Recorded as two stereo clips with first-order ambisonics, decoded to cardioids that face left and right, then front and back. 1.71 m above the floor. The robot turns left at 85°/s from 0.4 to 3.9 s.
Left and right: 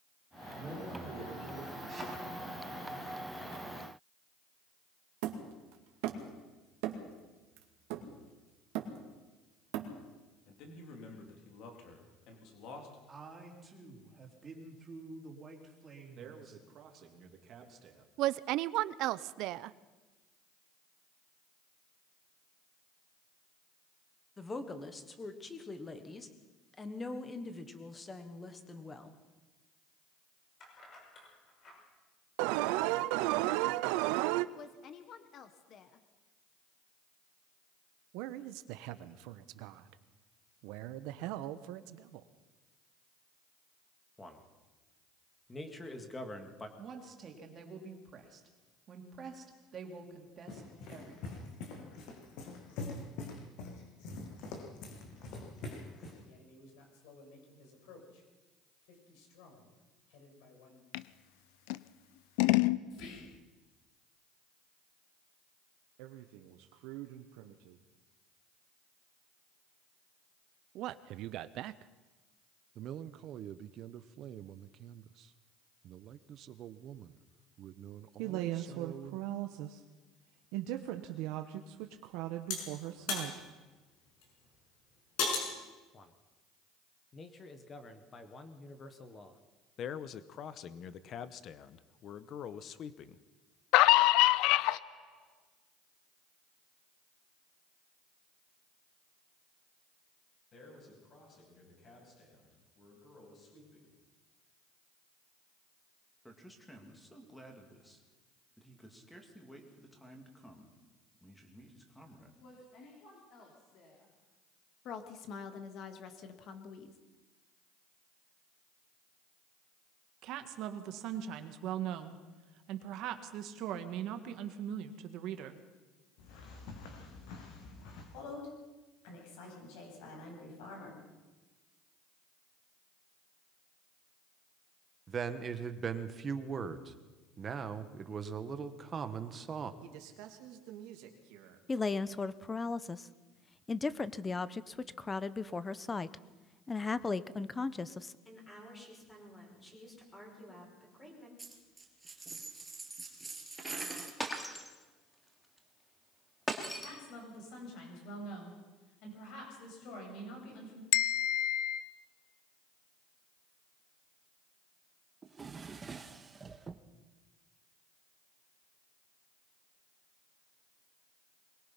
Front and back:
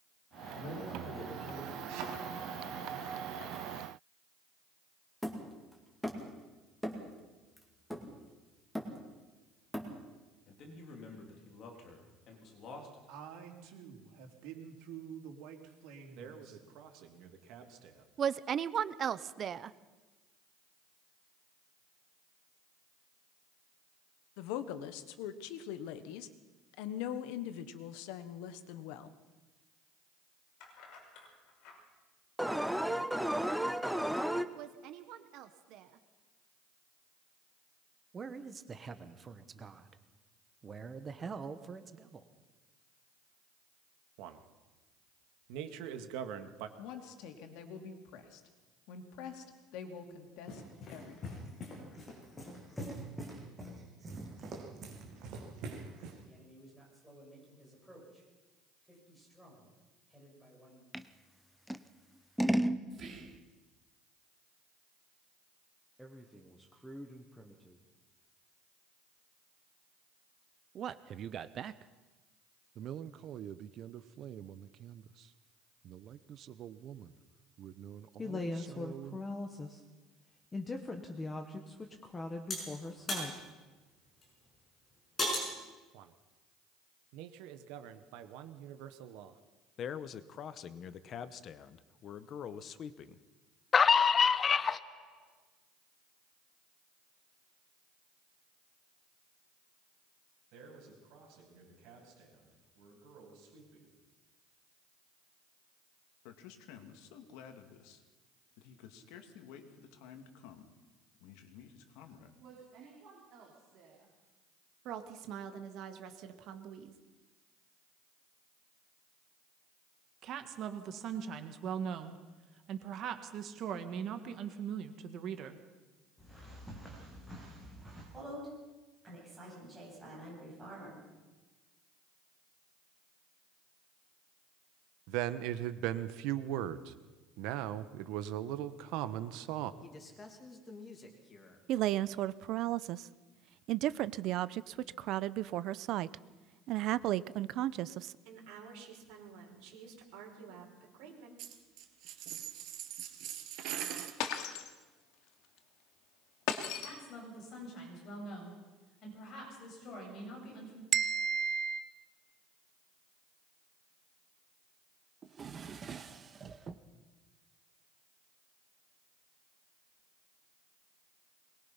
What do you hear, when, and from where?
0.6 s a man speaking: straight ahead, 6 m; by 1.8 s 105° right, 6 m
1.9 s a thud: 155° right, 5 m; by 2.1 s 170° right, 5 m
5.2 s hammering: 90° right, 2.5 m
10.5 s a man speaking: 50° left, 3.5 m
13.1 s a man speaking: 165° right, 4 m
16.2 s a man speaking: 145° right, 3 m
18.2 s a woman speaking: 120° right, 0.6 m
24.4 s a woman speaking: 15° left, 1.3 m
30.6 s keys jangling: 30° left, 5.5 m
32.4 s an alarm: 90° right, 0.7 m
34.5 s a woman speaking: 145° left, 1.1 m
38.1 s a man speaking: 110° right, 1.1 m
44.2 s a man speaking: 170° left, 1.9 m
46.8 s a woman speaking: 25° right, 2.5 m
50.5 s running footsteps: 50° left, 6.5 m; by 56.1 s 145° left, 5.5 m
56.2 s a man speaking: 90° left, 6.5 m
60.9 s scissors: 90° left, 0.6 m
62.9 s whispering: 120° left, 3.5 m
66.0 s a man speaking: 90° right, 1.2 m
70.8 s a man speaking: 125° right, 0.5 m
72.8 s a man speaking: 135° right, 0.7 m
78.2 s a woman speaking: 75° right, 1.1 m
82.5 s a crack: 70° left, 6.5 m
85.9 s a man speaking: 160° left, 1.2 m
89.8 s a man speaking: 45° left, 0.8 m
93.7 s a scream: 65° left, 0.5 m
100.5 s a man speaking: 150° left, 9 m
106.2 s a man speaking: 5° left, 2.5 m
112.4 s a woman speaking: 135° left, 4.5 m
114.8 s a woman speaking: 140° left, 1.8 m
120.2 s a woman speaking: 130° right, 1.7 m
126.2 s footsteps: 85° left, 5 m; by 128.0 s 95° left, 5.5 m
128.1 s a woman speaking: 100° left, 9.5 m
135.1 s a man speaking: 155° right, 1.3 m
139.8 s a man speaking: 70° right, 2.5 m
141.7 s a woman speaking: 165° left, 0.6 m
148.2 s a woman speaking: 170° left, 5.5 m
151.4 s a dropped coin: 170° right, 2.5 m
154.2 s breaking glass: 5° left, 1.9 m
156.8 s a woman speaking: 55° left, 8.5 m
160.9 s a bell: 115° left, 0.8 m
165.2 s a drawer: 140° right, 0.9 m